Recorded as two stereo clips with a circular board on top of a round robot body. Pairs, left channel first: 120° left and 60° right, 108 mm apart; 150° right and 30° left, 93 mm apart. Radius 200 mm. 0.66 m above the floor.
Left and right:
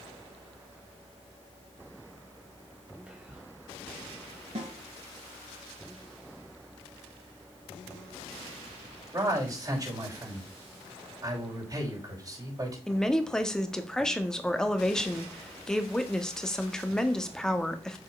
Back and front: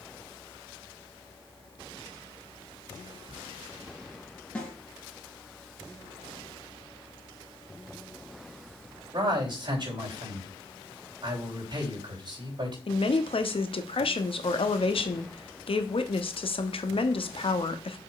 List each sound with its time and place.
3.1 s whispering: 20° left, 1.5 m
4.5 s a snare drum: 75° right, 4 m
9.1 s a man speaking: 5° right, 5.5 m
12.9 s a woman speaking: 155° right, 1.3 m